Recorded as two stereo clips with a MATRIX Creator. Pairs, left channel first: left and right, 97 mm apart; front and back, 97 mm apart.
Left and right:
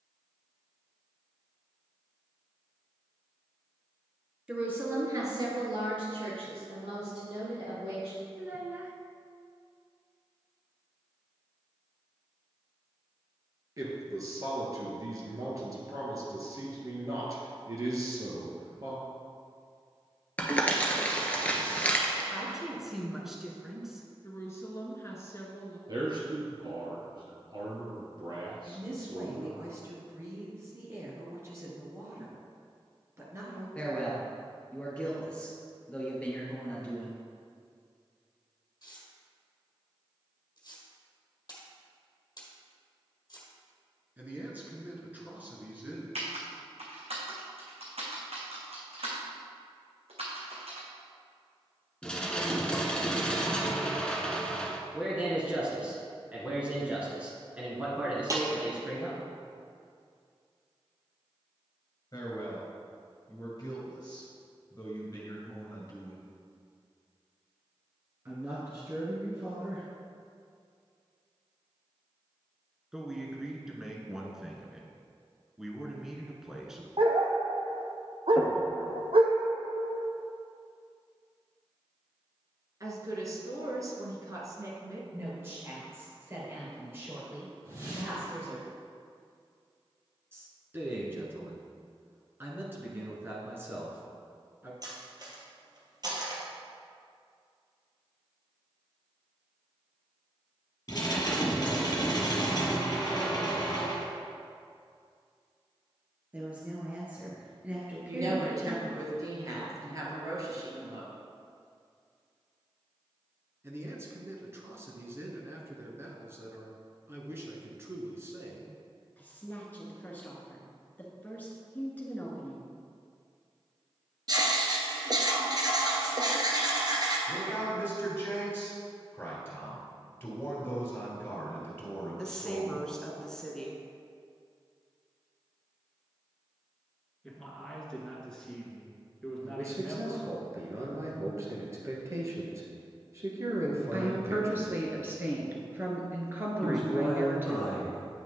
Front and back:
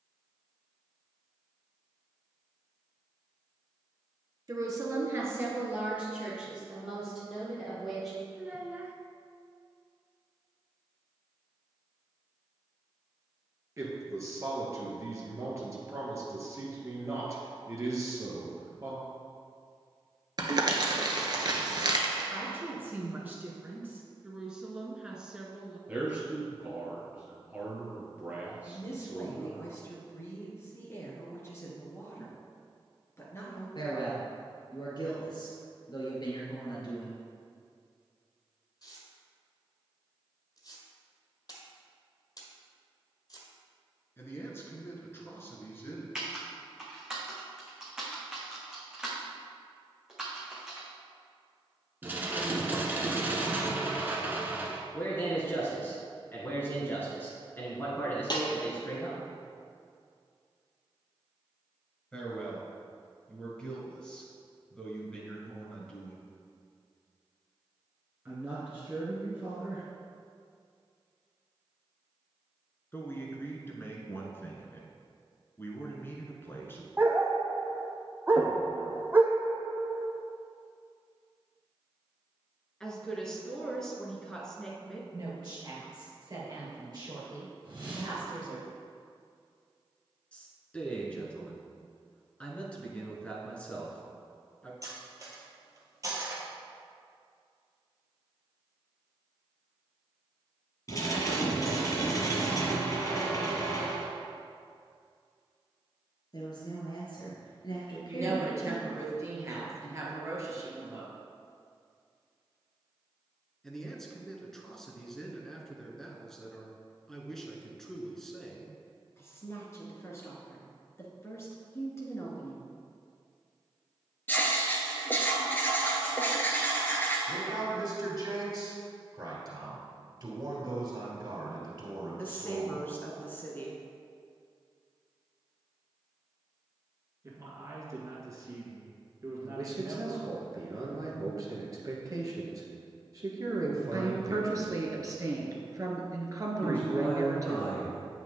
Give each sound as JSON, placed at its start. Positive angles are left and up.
{"t": 4.5, "sound": "a woman speaking", "azimuth_deg": -165, "distance_m": 1.6}
{"t": 8.4, "sound": "a child speaking", "azimuth_deg": -130, "distance_m": 0.7}
{"t": 13.8, "sound": "a man speaking", "azimuth_deg": -130, "distance_m": 2.0}
{"t": 20.4, "sound": "crumpling", "azimuth_deg": 160, "distance_m": 1.1}
{"t": 22.3, "sound": "a woman speaking", "azimuth_deg": -170, "distance_m": 1.2}
{"t": 24.2, "sound": "a woman speaking", "azimuth_deg": 105, "distance_m": 1.1}
{"t": 25.9, "sound": "a man speaking", "azimuth_deg": -110, "distance_m": 2.0}
{"t": 28.6, "sound": "a woman speaking", "azimuth_deg": -45, "distance_m": 2.0}
{"t": 33.8, "sound": "a man speaking", "azimuth_deg": 15, "distance_m": 2.5}
{"t": 38.8, "sound": "tearing paper", "azimuth_deg": 40, "distance_m": 1.6}
{"t": 44.2, "sound": "a man speaking", "azimuth_deg": -35, "distance_m": 1.6}
{"t": 46.1, "sound": "typing on a keyboard", "azimuth_deg": -100, "distance_m": 2.0}
{"t": 52.0, "sound": "dishes clattering", "azimuth_deg": 155, "distance_m": 1.0}
{"t": 54.9, "sound": "a man speaking", "azimuth_deg": -30, "distance_m": 1.6}
{"t": 58.3, "sound": "a snare drum", "azimuth_deg": -35, "distance_m": 1.3}
{"t": 62.1, "sound": "a man speaking", "azimuth_deg": 70, "distance_m": 2.0}
{"t": 68.2, "sound": "a man speaking", "azimuth_deg": -125, "distance_m": 2.0}
{"t": 72.9, "sound": "a man speaking", "azimuth_deg": -15, "distance_m": 1.1}
{"t": 77.0, "sound": "a dog barking", "azimuth_deg": -110, "distance_m": 1.0}
{"t": 78.4, "sound": "knocking", "azimuth_deg": -155, "distance_m": 1.2}
{"t": 82.8, "sound": "a woman speaking", "azimuth_deg": -80, "distance_m": 1.5}
{"t": 85.1, "sound": "a woman speaking", "azimuth_deg": -150, "distance_m": 2.5}
{"t": 87.6, "sound": "a whoosh", "azimuth_deg": -145, "distance_m": 2.5}
{"t": 90.3, "sound": "a man speaking", "azimuth_deg": -60, "distance_m": 1.4}
{"t": 94.8, "sound": "cutlery clinking", "azimuth_deg": -130, "distance_m": 1.7}
{"t": 100.9, "sound": "dishes clattering", "azimuth_deg": 45, "distance_m": 1.9}
{"t": 106.3, "sound": "a woman speaking", "azimuth_deg": -20, "distance_m": 1.8}
{"t": 108.1, "sound": "a woman speaking", "azimuth_deg": -130, "distance_m": 1.9}
{"t": 113.6, "sound": "a man speaking", "azimuth_deg": -80, "distance_m": 1.1}
{"t": 119.2, "sound": "a woman speaking", "azimuth_deg": 30, "distance_m": 1.6}
{"t": 124.3, "sound": "writing", "azimuth_deg": -65, "distance_m": 1.2}
{"t": 127.3, "sound": "a man speaking", "azimuth_deg": 150, "distance_m": 2.5}
{"t": 132.2, "sound": "a woman speaking", "azimuth_deg": 15, "distance_m": 1.1}
{"t": 137.2, "sound": "a man speaking", "azimuth_deg": 165, "distance_m": 1.9}
{"t": 139.4, "sound": "a man speaking", "azimuth_deg": -140, "distance_m": 1.7}
{"t": 143.9, "sound": "a woman speaking", "azimuth_deg": -150, "distance_m": 1.4}
{"t": 146.6, "sound": "a man speaking", "azimuth_deg": 5, "distance_m": 1.7}